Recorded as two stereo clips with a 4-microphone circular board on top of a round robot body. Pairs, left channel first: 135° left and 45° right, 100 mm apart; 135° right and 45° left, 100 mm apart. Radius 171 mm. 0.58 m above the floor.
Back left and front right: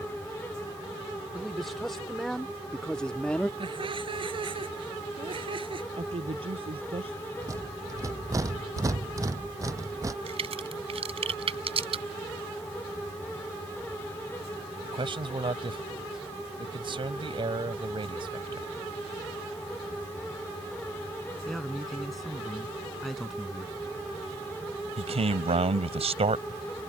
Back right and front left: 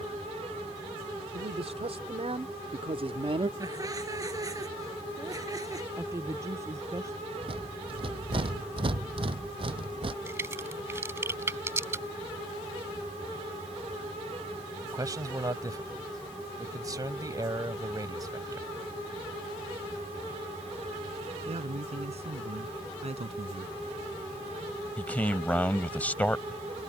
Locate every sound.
1.3 s a man speaking: 45° left; by 3.5 s 55° left
3.6 s laughter: 10° right
6.0 s a woman speaking: 15° right
7.4 s a rattle: 10° left
10.3 s a crack: 20° right
14.8 s a man speaking: 10° right
21.4 s a man speaking: 45° left
25.0 s a man speaking: 60° right